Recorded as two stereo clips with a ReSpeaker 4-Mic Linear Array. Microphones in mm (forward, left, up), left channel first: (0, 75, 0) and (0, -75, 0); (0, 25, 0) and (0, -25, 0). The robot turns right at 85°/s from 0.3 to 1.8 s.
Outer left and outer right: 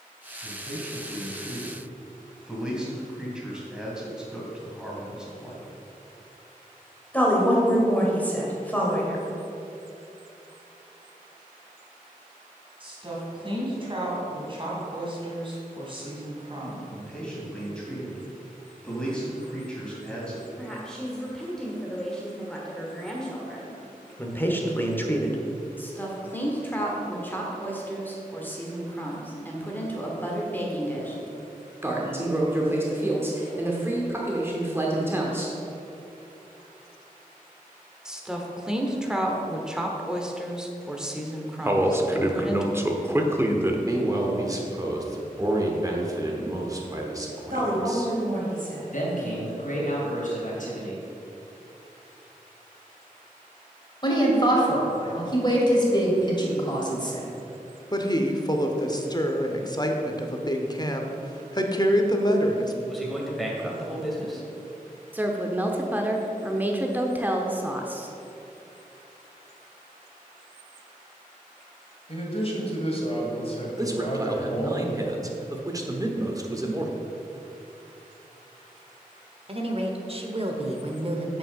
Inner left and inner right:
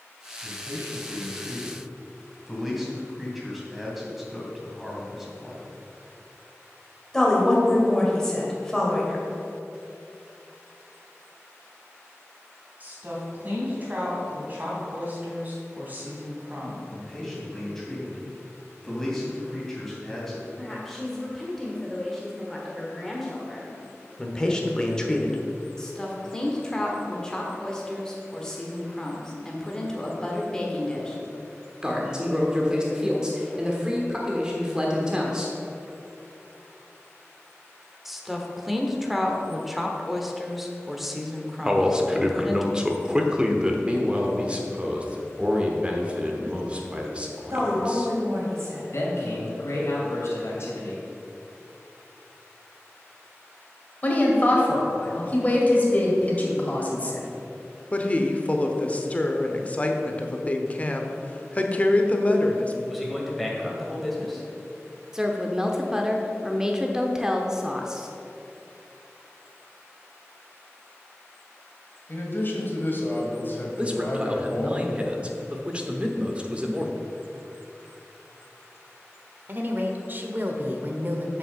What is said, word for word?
Impatiently in fear, the least of creatures adds its note to the harmonies of life. Dolly, one word more, he said, following her. Stuffed cleaned trout or chopped oysters or seasoned prawn. Impatiently intrigued, the least of creatures adds it. Perhaps she's repenting for the way she's neglected her grandchildren. Impatiently entreated. Stuff cleaned trout with chopped oysters or seasoned crumbs and put into a buttered baking dish. Gardens and roved replaced the fields, and the free population fled to the towns. Stuff cleaned trout with chopped oysters or seasoned crumbs. How else could it be known so quickly that it may well be supposed Ori benefited most by this acquaintance? Then came a great outburst of activity. When he had thought for a while, he waved his big, itchy claws and said, But he, full of the stir and excitement of a big camp, had carried the letters. Was he going to bankrupt the whole business? Served with melted butter or maitre d'hotel sauce. In addition to this object, this reptile had nine heads, of which the midmost was immortal. At any rate, she will be when Milton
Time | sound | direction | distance
0.4 | a man speaking | 120° right | 2.5 m
7.1 | a woman speaking | 10° left (ahead or behind) | 2 m
12.8 | a woman speaking | 35° right (ahead or behind) | 3 m
16.9 | a man speaking | 5° left (ahead or behind) | 3 m
20.6 | a woman speaking | 5° left (ahead or behind) | 1.2 m
24.2 | a man speaking | 15° left (ahead or behind) | 1.1 m
25.8 | a woman speaking | 15° left (ahead or behind) | 1.4 m
31.8 | a man speaking | 15° right (ahead or behind) | 1.3 m
38.0 | a woman speaking | 5° right (ahead or behind) | 1.0 m
41.6 | a man speaking | 15° right (ahead or behind) | 0.9 m
43.9 | a man speaking | 25° right (ahead or behind) | 1.2 m
47.5 | a woman speaking | 65° right (ahead or behind) | 3 m
48.9 | a man speaking | 60° left (ahead or behind) | 2.5 m
54.0 | a woman speaking | 30° left (ahead or behind) | 1.9 m
57.9 | a woman speaking | 30° left (ahead or behind) | 0.8 m
62.9 | a man speaking | centre (ahead or behind) | 1.9 m
65.1 | a woman speaking | 10° right (ahead or behind) | 0.7 m
72.1 | a man speaking | 40° left (ahead or behind) | 2.0 m
73.8 | a man speaking | 25° right (ahead or behind) | 0.9 m
79.5 | a woman speaking | 40° right (ahead or behind) | 1.0 m